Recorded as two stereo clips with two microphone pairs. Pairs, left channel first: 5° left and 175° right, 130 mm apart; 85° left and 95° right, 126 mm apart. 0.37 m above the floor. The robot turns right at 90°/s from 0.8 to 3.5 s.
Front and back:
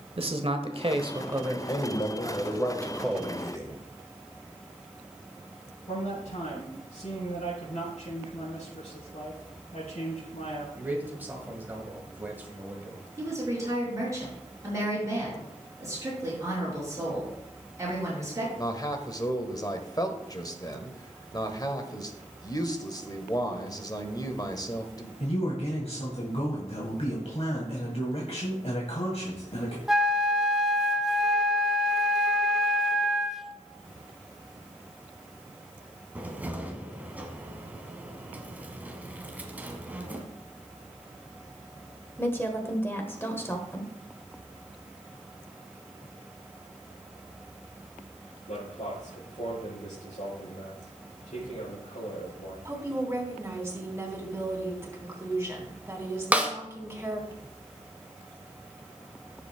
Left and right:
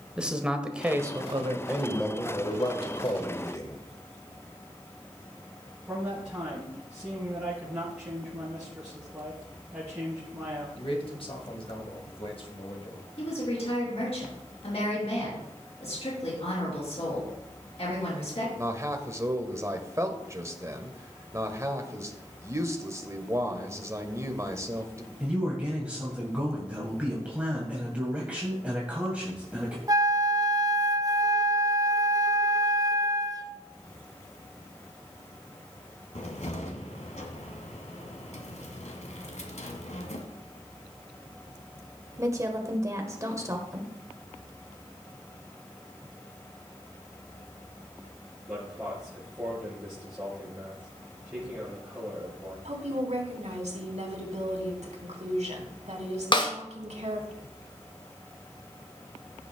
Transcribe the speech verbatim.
This is not the case with other any member that would like to call the meeting. From that time, seeing that I could not change my mistress's life, I changed my own. He raised himself on his elbow and glanced from the window. He was a retired merchant, a married man, a strictly honorable soul. Everyone respected. Not half as old as I felt just then, not half as uselessly wise as I knew myself to be. And you are getting something going that will be a plan and a direction and a conscience and a... Mitya, let them dance. Don't stop them. Mud plots had formed in this dissolving mass, taking on the color of one. Hope you will recognize the inevitability of the conclusion, that it is the walking character.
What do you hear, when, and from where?
0.2 s a man speaking: 170° right, 1.2 m; by 1.6 s 100° right, 1.2 m
1.7 s a man speaking: 25° right, 1.8 m; by 3.8 s 135° left, 1.8 m
5.9 s a man speaking: 20° right, 5 m
10.8 s a man speaking: 115° left, 2.5 m
13.2 s a woman speaking: 120° left, 6.5 m
18.6 s a man speaking: 40° right, 1.3 m
25.2 s a man speaking: 15° right, 2 m
29.9 s a flute: 90° right, 0.6 m
36.1 s a cupboard door: 110° left, 1.3 m
42.2 s a woman speaking: 50° right, 1.7 m
48.5 s a man speaking: 20° right, 5 m
52.6 s a woman speaking: 105° right, 3.5 m
56.3 s a snare drum: 115° left, 1.3 m